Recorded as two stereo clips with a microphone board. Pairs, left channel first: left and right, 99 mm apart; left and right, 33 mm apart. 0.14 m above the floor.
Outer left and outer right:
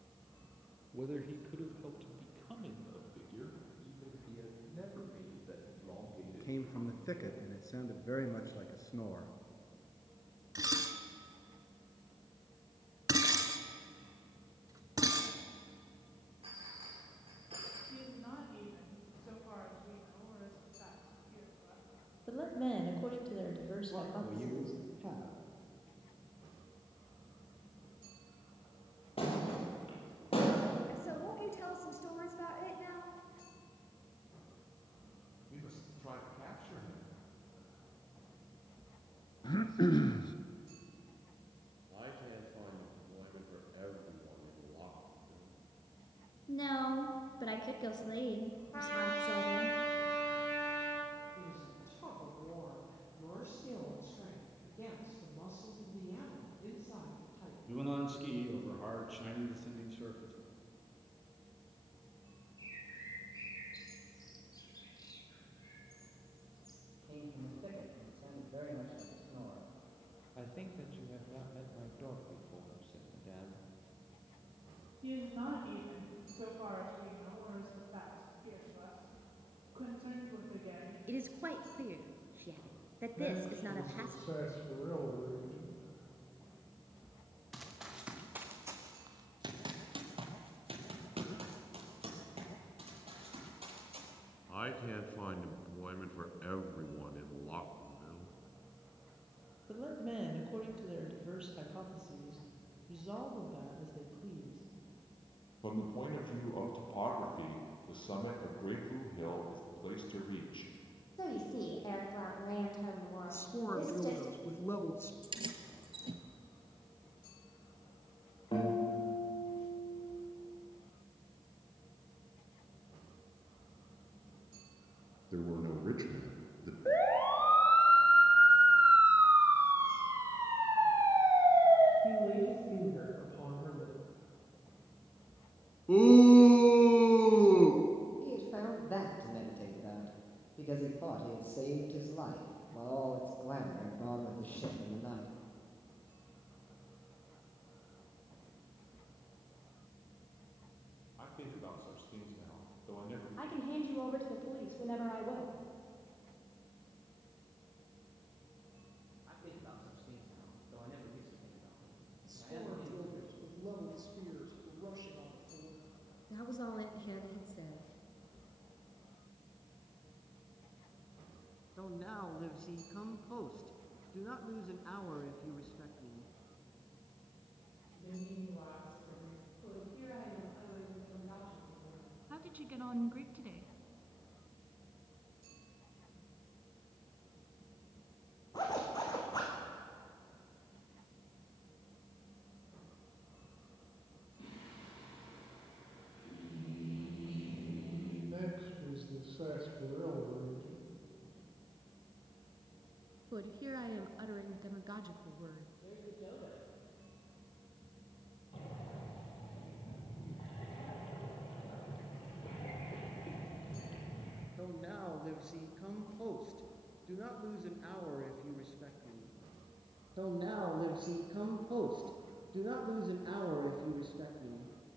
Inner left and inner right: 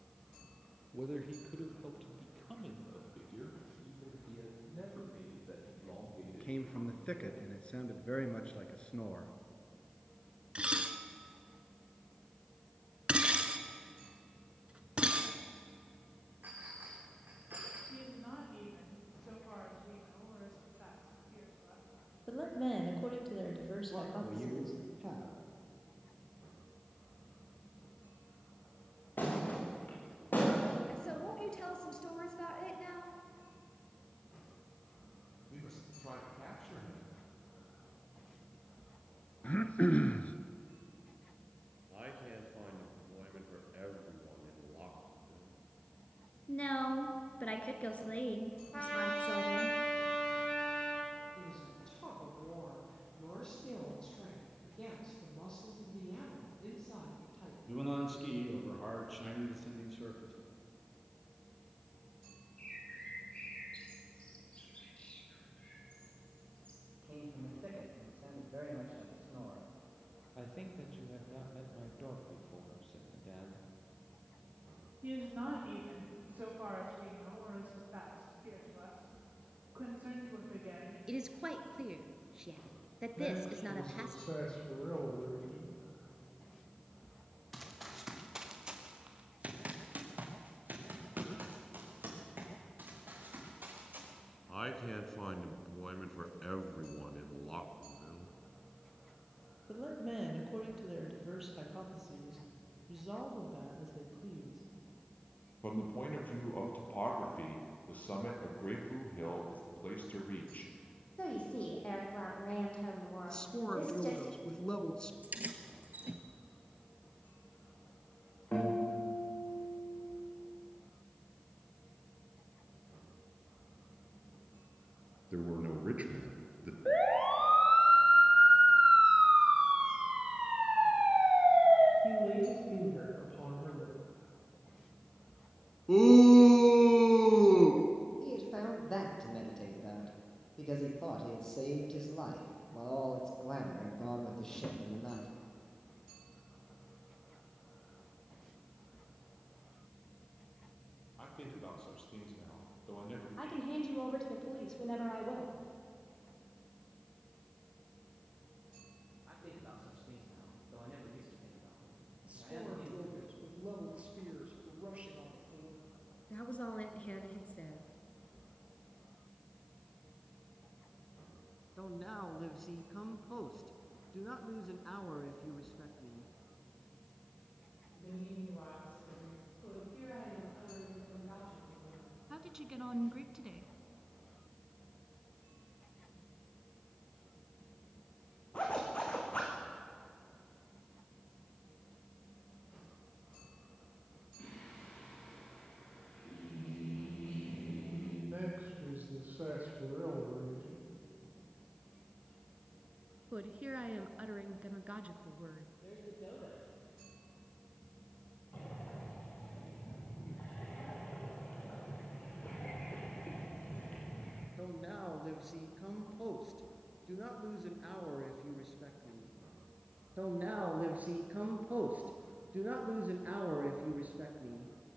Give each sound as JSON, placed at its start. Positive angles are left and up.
{"t": 0.9, "sound": "a man speaking", "side_deg": -10, "distance_m": 2.5}
{"t": 6.4, "sound": "a man speaking", "side_deg": 35, "distance_m": 1.6}
{"t": 10.6, "sound": "dishes clattering", "side_deg": -35, "distance_m": 1.2}
{"t": 16.4, "sound": "a clink", "side_deg": -80, "distance_m": 7.0}
{"t": 17.9, "sound": "a woman speaking", "side_deg": 10, "distance_m": 7.0}
{"t": 22.3, "sound": "a woman speaking", "side_deg": 10, "distance_m": 4.0}
{"t": 23.9, "sound": "a man speaking", "side_deg": -10, "distance_m": 4.0}
{"t": 29.2, "sound": "a thud", "side_deg": 75, "distance_m": 8.0}
{"t": 30.9, "sound": "a woman speaking", "side_deg": 25, "distance_m": 3.0}
{"t": 35.5, "sound": "a man speaking", "side_deg": 10, "distance_m": 4.0}
{"t": 39.4, "sound": "throat clearing", "side_deg": 50, "distance_m": 0.9}
{"t": 41.9, "sound": "a man speaking", "side_deg": -50, "distance_m": 3.0}
{"t": 46.5, "sound": "a woman speaking", "side_deg": 45, "distance_m": 2.0}
{"t": 48.7, "sound": "a trumpet", "side_deg": 30, "distance_m": 4.5}
{"t": 51.4, "sound": "a woman speaking", "side_deg": 25, "distance_m": 5.0}
{"t": 57.7, "sound": "a man speaking", "side_deg": 0, "distance_m": 4.5}
{"t": 62.6, "sound": "a bird", "side_deg": 40, "distance_m": 2.5}
{"t": 67.0, "sound": "a man speaking", "side_deg": -70, "distance_m": 6.5}
{"t": 70.3, "sound": "a man speaking", "side_deg": 10, "distance_m": 3.5}
{"t": 75.0, "sound": "a woman speaking", "side_deg": -70, "distance_m": 8.0}
{"t": 81.1, "sound": "a woman speaking", "side_deg": -20, "distance_m": 1.8}
{"t": 83.2, "sound": "a man speaking", "side_deg": 30, "distance_m": 5.5}
{"t": 87.5, "sound": "running footsteps", "side_deg": 0, "distance_m": 3.5}
{"t": 94.5, "sound": "a man speaking", "side_deg": 15, "distance_m": 1.6}
{"t": 99.7, "sound": "a woman speaking", "side_deg": -10, "distance_m": 4.5}
{"t": 105.6, "sound": "a man speaking", "side_deg": 60, "distance_m": 4.0}
{"t": 111.2, "sound": "a woman speaking", "side_deg": 45, "distance_m": 5.5}
{"t": 113.3, "sound": "a woman speaking", "side_deg": 25, "distance_m": 1.6}
{"t": 115.2, "sound": "keys jangling", "side_deg": -65, "distance_m": 1.6}
{"t": 118.5, "sound": "a guitar", "side_deg": 60, "distance_m": 10.0}
{"t": 125.3, "sound": "a man speaking", "side_deg": -45, "distance_m": 3.0}
{"t": 126.8, "sound": "a siren", "side_deg": 25, "distance_m": 2.5}
{"t": 132.0, "sound": "a woman speaking", "side_deg": 30, "distance_m": 3.5}
{"t": 135.9, "sound": "a shout", "side_deg": 15, "distance_m": 1.3}
{"t": 138.2, "sound": "a man speaking", "side_deg": 20, "distance_m": 4.0}
{"t": 144.5, "sound": "a drawer", "side_deg": 45, "distance_m": 3.5}
{"t": 151.2, "sound": "a man speaking", "side_deg": 20, "distance_m": 5.0}
{"t": 153.4, "sound": "a woman speaking", "side_deg": 15, "distance_m": 5.0}
{"t": 159.3, "sound": "a man speaking", "side_deg": -25, "distance_m": 5.5}
{"t": 162.2, "sound": "a woman speaking", "side_deg": -40, "distance_m": 3.5}
{"t": 166.3, "sound": "a woman speaking", "side_deg": 50, "distance_m": 1.6}
{"t": 171.8, "sound": "a man speaking", "side_deg": 10, "distance_m": 1.1}
{"t": 177.9, "sound": "a woman speaking", "side_deg": 60, "distance_m": 7.5}
{"t": 179.6, "sound": "a woman speaking", "side_deg": 45, "distance_m": 8.0}
{"t": 182.3, "sound": "a woman speaking", "side_deg": -15, "distance_m": 1.1}
{"t": 188.5, "sound": "a zipper", "side_deg": 45, "distance_m": 4.0}
{"t": 194.4, "sound": "singing", "side_deg": 65, "distance_m": 9.0}
{"t": 198.3, "sound": "a man speaking", "side_deg": -70, "distance_m": 5.5}
{"t": 203.3, "sound": "a woman speaking", "side_deg": -45, "distance_m": 1.4}
{"t": 205.8, "sound": "a man speaking", "side_deg": 60, "distance_m": 3.5}
{"t": 208.5, "sound": "breathing", "side_deg": 75, "distance_m": 4.0}
{"t": 214.6, "sound": "a man speaking", "side_deg": -5, "distance_m": 2.5}
{"t": 220.2, "sound": "a man speaking", "side_deg": -55, "distance_m": 1.9}